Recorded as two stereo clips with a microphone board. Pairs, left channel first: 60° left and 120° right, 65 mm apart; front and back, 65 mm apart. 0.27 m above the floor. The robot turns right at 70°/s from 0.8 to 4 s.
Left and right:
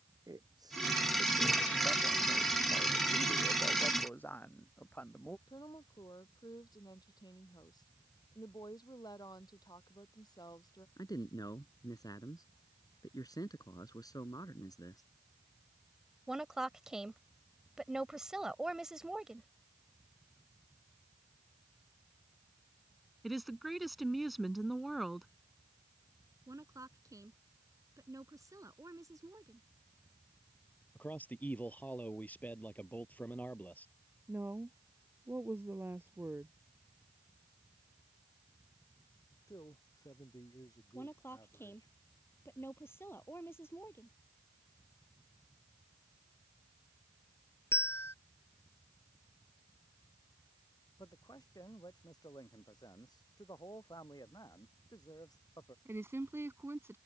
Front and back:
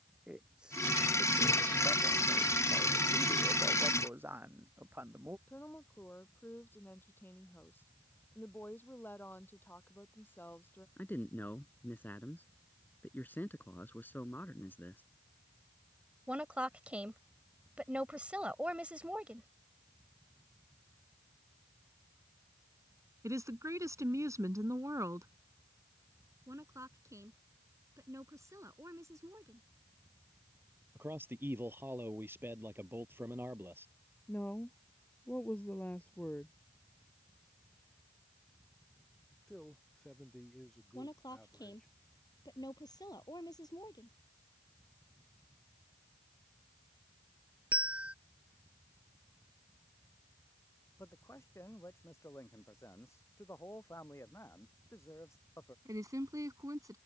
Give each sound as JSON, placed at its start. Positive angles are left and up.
{"t": 0.3, "sound": "a man speaking", "azimuth_deg": -100}
{"t": 5.5, "sound": "a woman speaking", "azimuth_deg": 60}
{"t": 11.0, "sound": "a man speaking", "azimuth_deg": 60}
{"t": 16.3, "sound": "a woman speaking", "azimuth_deg": 180}
{"t": 23.2, "sound": "a woman speaking", "azimuth_deg": 150}
{"t": 26.5, "sound": "a woman speaking", "azimuth_deg": -145}
{"t": 30.9, "sound": "a man speaking", "azimuth_deg": 125}
{"t": 34.3, "sound": "a woman speaking", "azimuth_deg": -65}
{"t": 39.5, "sound": "a man speaking", "azimuth_deg": 85}
{"t": 41.0, "sound": "a woman speaking", "azimuth_deg": 5}
{"t": 47.7, "sound": "a bell", "azimuth_deg": 110}
{"t": 51.0, "sound": "a man speaking", "azimuth_deg": 45}
{"t": 55.9, "sound": "a woman speaking", "azimuth_deg": -165}